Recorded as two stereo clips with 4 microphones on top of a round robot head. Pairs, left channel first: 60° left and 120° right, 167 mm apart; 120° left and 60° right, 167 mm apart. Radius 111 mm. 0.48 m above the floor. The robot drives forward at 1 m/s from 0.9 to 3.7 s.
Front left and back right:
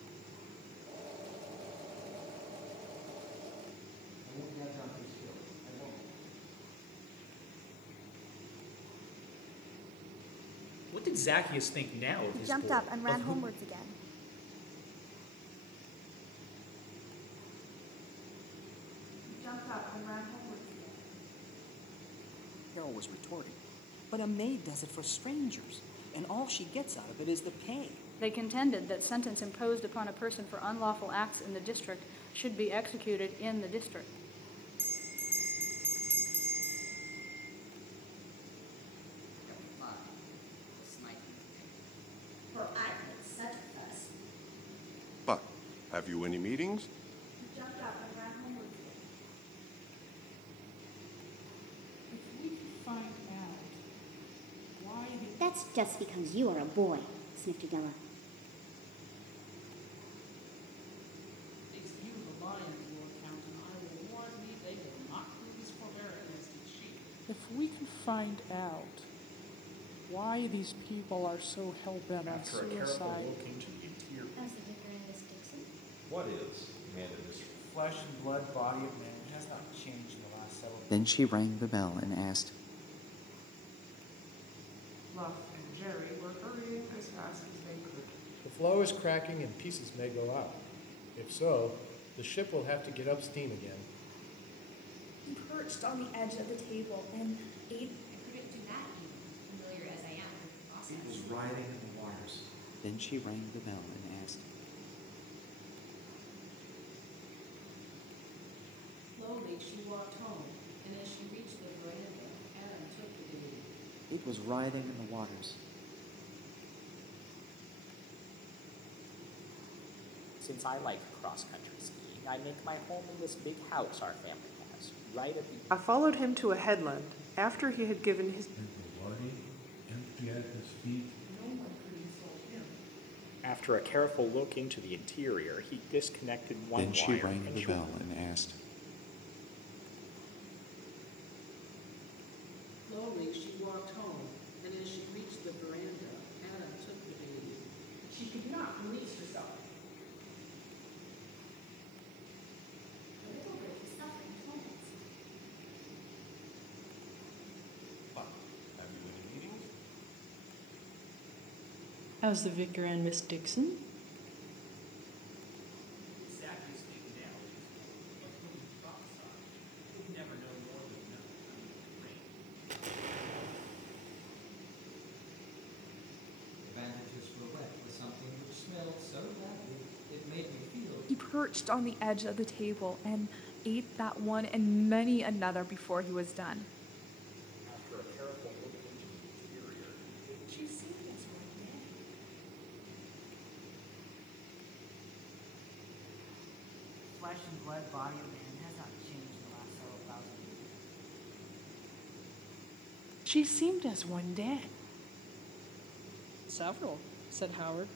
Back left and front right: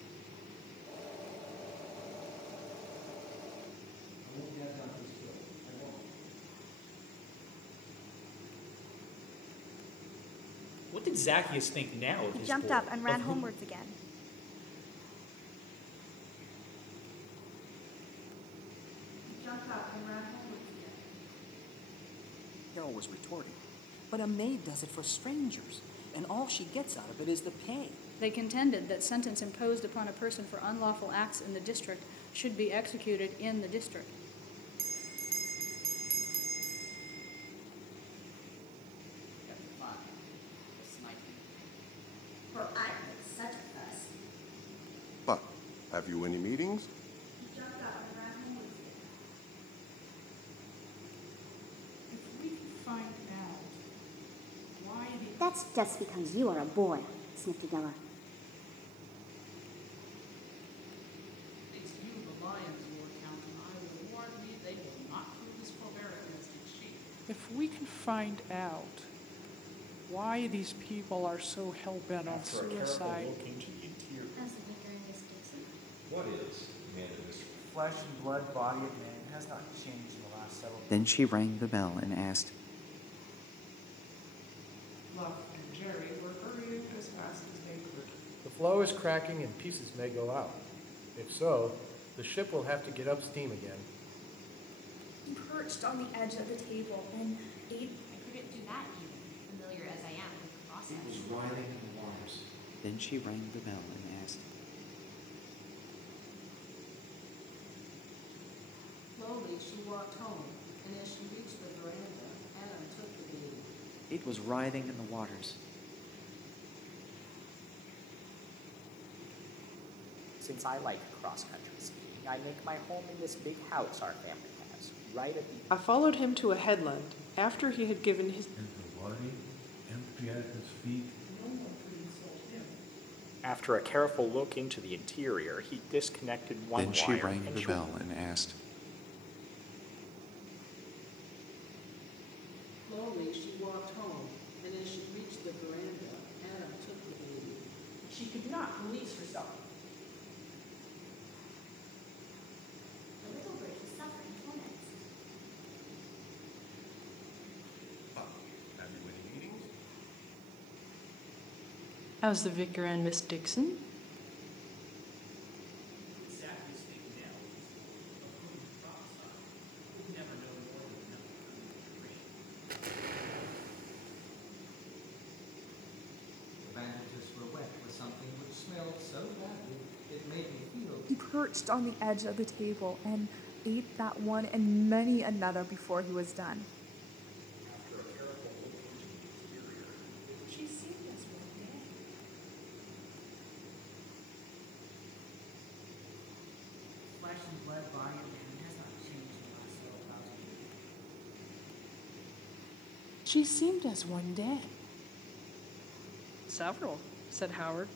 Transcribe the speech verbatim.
won't get down this hill. I won't. What did Zacchaeus think now of his boy? He jumped up and ran homewards again. He jumped up and ran homewards again. Carol was retorting. But a maid does it for strangers, and all she gets out of it is the pay. They contended that sentence imposed upon a person for unlawful acts in the district should be executed in the district. Well, I make such a fuss. But, have you any meetings? He jumped up and ran home with it. If we can find out why the... That's just because you are a boy, sniffed Adela. It's you, the lions, Lord Count, and I will warn me they will not prove as forbearing as the sheep. If we can find out why these people are so hell-bent on suicide. After a careful look into the interior. As a vicar in Miss Dixon. What is Amanda Mystery? Flesh and blood, body of man has not changed in the last several. Then she rang the bell and asked. Fluff and Jerry were hurrying as fast as they could. The floe is cracking and pieces may go out. If so, the ship will have to get up steam again. He perched on the edge of the table and ate. It was writhing in the waters. Then she rang the bell and asked. Slowly she walked home, and as she reached the veranda, Adam took the baby. It was writhing in the waters. Since I like cross-country skiing, I make my home in this big house our family has, right at the... I followed him to a headland after he had given his... Empty at his feet. After a careful look into the interior, he disconnected one wire. Then she rang the bell and asked. Slowly she walked home, and as she reached the veranda, Anna took the baby. She could not release herself. The little girl was suffering torments. Have you any meetings? How's the vicar and Miss Dixon? Zacchaeus think now of whom he prophesied. We'll never know more than enough coming from the rain. The bandages were wet with something which smelled so badly it made me feel. He perched on the edge of the table and ate that one and many another before he was done. After a careful look into the interior, she seemed as one day. Flesh and blood, body of man has not changed in the last several thousand years. She seemed as one dead. Several, said Howard.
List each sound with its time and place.
4.2 s a man speaking: 165° left, 5.5 m
10.9 s a man speaking: 75° left, 1.9 m
12.3 s a woman speaking: 160° right, 0.8 m
19.3 s a woman speaking: 135° left, 6 m
22.8 s a man speaking: 85° left, 1.0 m
28.2 s a woman speaking: 140° left, 1.1 m
34.8 s a bell: 45° right, 1.6 m
39.5 s a man speaking: 75° left, 4.5 m
42.5 s a woman speaking: 175° right, 5.5 m
45.3 s a man speaking: 140° left, 0.8 m
47.4 s a woman speaking: 70° right, 7.5 m
52.1 s a woman speaking: 115° left, 4 m
55.4 s a woman speaking: 125° right, 1.1 m
61.7 s a woman speaking: 115° left, 4.5 m
67.3 s a woman speaking: 25° left, 1.0 m
72.3 s a man speaking: 100° right, 3 m
74.4 s a woman speaking: 80° right, 2.5 m
76.1 s a man speaking: 40° right, 3.5 m
77.5 s a man speaking: 10° left, 3.5 m
80.9 s a man speaking: 70° left, 0.7 m
85.1 s a woman speaking: 165° left, 5 m
88.5 s a man speaking: 20° left, 2.0 m
95.3 s a woman speaking: 100° left, 2.5 m
98.1 s a woman speaking: 155° right, 5 m
100.9 s a man speaking: 110° right, 8.5 m
102.8 s a man speaking: 95° left, 1.1 m
109.2 s a woman speaking: 170° right, 4.5 m
114.1 s a man speaking: 155° right, 1.2 m
120.4 s a man speaking: 5° left, 1.9 m
125.7 s a woman speaking: 170° left, 1.2 m
128.6 s a man speaking: 25° left, 3.5 m
131.3 s a woman speaking: 160° left, 9.5 m
133.4 s a man speaking: 35° left, 1.3 m
136.8 s a man speaking: 30° left, 1.5 m
142.9 s a woman speaking: 70° left, 8 m
148.0 s a woman speaking: 150° right, 3.5 m
153.2 s a woman speaking: 145° right, 8 m
158.2 s a man speaking: 115° left, 4 m
162.2 s a woman speaking: 145° right, 1.2 m
166.1 s a man speaking: 85° right, 8.5 m
172.7 s an explosion: 80° right, 1.4 m
176.6 s a man speaking: 170° right, 6 m
181.1 s a woman speaking: 20° right, 0.8 m
187.6 s a man speaking: 50° right, 10 m
190.5 s a woman speaking: 95° right, 3 m
197.0 s a man speaking: 40° right, 3.5 m
203.3 s a woman speaking: 160° left, 1.1 m
206.5 s a woman speaking: 140° right, 0.8 m